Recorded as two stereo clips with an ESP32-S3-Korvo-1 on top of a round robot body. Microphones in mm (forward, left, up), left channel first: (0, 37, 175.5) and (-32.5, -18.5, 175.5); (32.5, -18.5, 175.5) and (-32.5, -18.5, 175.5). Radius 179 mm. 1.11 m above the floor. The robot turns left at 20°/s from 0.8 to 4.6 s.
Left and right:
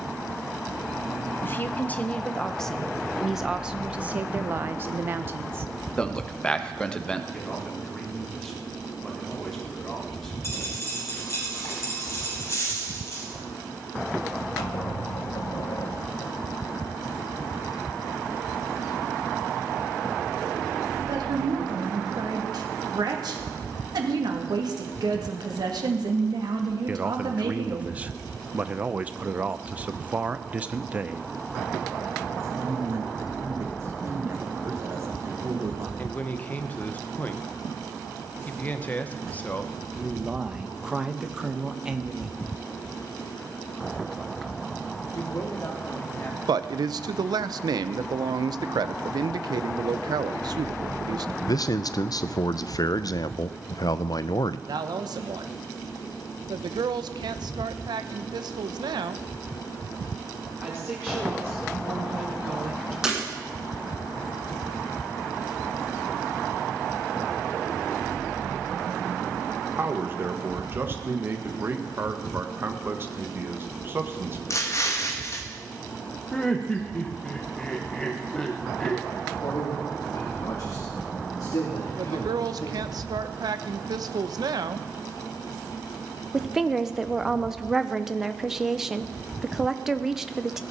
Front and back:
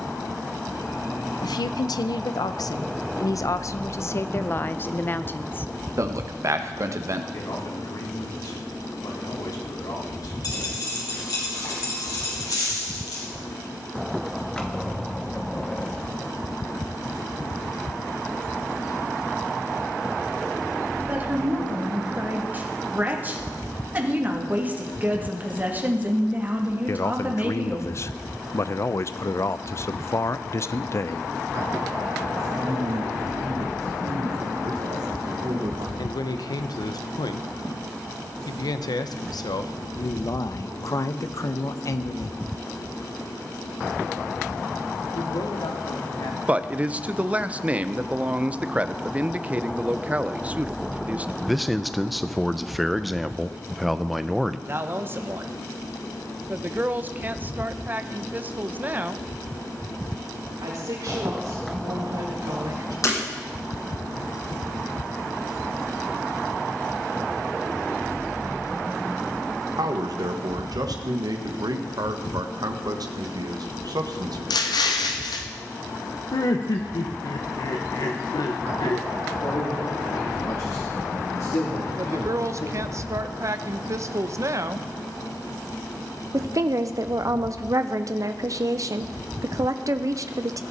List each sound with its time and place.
1.4 s a woman speaking: 5° left, 0.7 m; by 5.7 s 60° right, 0.7 m
6.0 s a man speaking: 140° left, 1.4 m
7.3 s a man speaking: 20° right, 4.5 m
10.4 s a dropped coin: 15° left, 7 m
14.6 s a squeak: 80° left, 1.3 m
21.1 s a woman speaking: 120° right, 2.5 m
26.9 s a man speaking: 50° right, 0.5 m
32.4 s a man speaking: 165° right, 3.5 m
36.0 s a man speaking: 5° right, 1.0 m
40.0 s a man speaking: 40° right, 1.1 m
45.1 s a man speaking: 5° left, 2.5 m
46.5 s a man speaking: 110° right, 0.9 m
51.4 s a man speaking: 90° left, 0.5 m
54.7 s a man speaking: 125° right, 1.4 m
56.5 s a woman speaking: 120° right, 0.8 m
60.6 s a woman speaking: straight behind, 5 m
63.0 s breaking glass: 35° right, 7 m
69.8 s a man speaking: 175° right, 1.5 m
74.5 s an explosion: 10° left, 0.7 m
76.3 s laughter: 15° right, 1.2 m
79.4 s a man speaking: 35° left, 3 m
82.0 s a woman speaking: 140° right, 1.0 m
86.3 s a woman speaking: 160° left, 0.9 m